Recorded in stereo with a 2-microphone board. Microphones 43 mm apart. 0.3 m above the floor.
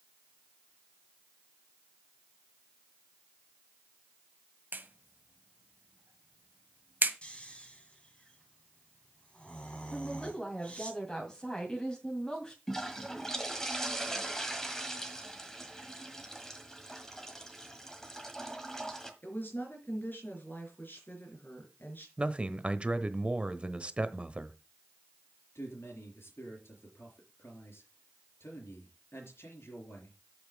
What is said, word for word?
From the little I have gathered outside, it is the most... It was not a condition of life which fitted her, and she... Nothing I dreaded more than a stepmother. To the many the Spirit of the Prophet cries, "Turn ye, and change your way."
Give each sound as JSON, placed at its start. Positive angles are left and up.
{"t": 4.7, "sound": "a clap", "side_deg": -45, "distance_m": 1.3}
{"t": 7.2, "sound": "snoring", "side_deg": 25, "distance_m": 2.5}
{"t": 9.9, "sound": "a woman speaking", "side_deg": 20, "distance_m": 2.5}
{"t": 12.7, "sound": "a toilet flushing", "side_deg": 10, "distance_m": 1.6}
{"t": 19.2, "sound": "a woman speaking", "side_deg": 50, "distance_m": 4.0}
{"t": 22.2, "sound": "a man speaking", "side_deg": -25, "distance_m": 0.9}
{"t": 25.6, "sound": "a man speaking", "side_deg": 80, "distance_m": 4.5}